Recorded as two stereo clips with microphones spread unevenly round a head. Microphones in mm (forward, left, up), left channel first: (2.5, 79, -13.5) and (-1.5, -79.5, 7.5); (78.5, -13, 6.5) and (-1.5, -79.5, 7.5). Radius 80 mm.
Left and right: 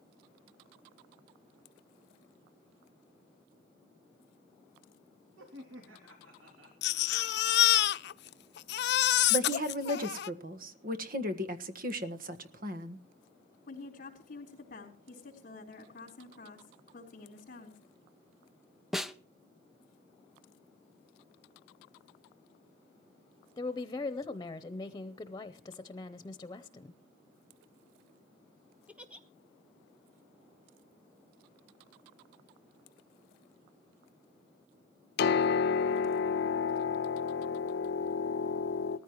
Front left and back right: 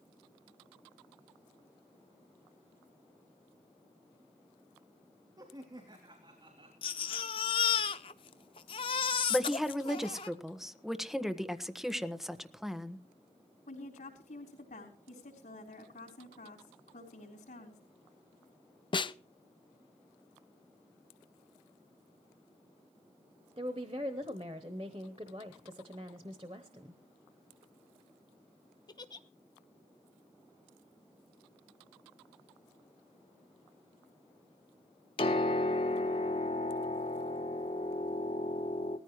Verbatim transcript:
But he had religious scruples, which hindered the execution of such a plan. When he had dropped a few into the belt, he stitched the leather across and across, quilting in the stones. There will be very little merit in making a good wife to such a man as Mister Weston.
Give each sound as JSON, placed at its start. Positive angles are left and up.
{"t": 5.4, "sound": "laughter", "azimuth_deg": -85, "distance_m": 3.0}
{"t": 6.8, "sound": "a baby crying", "azimuth_deg": 85, "distance_m": 0.7}
{"t": 9.3, "sound": "a woman speaking", "azimuth_deg": -55, "distance_m": 1.5}
{"t": 13.7, "sound": "a woman speaking", "azimuth_deg": 50, "distance_m": 4.0}
{"t": 18.9, "sound": "a snare drum", "azimuth_deg": -5, "distance_m": 0.7}
{"t": 23.6, "sound": "a woman speaking", "azimuth_deg": 160, "distance_m": 0.7}
{"t": 28.9, "sound": "a giggle", "azimuth_deg": -10, "distance_m": 1.2}
{"t": 35.2, "sound": "a piano", "azimuth_deg": 85, "distance_m": 0.8}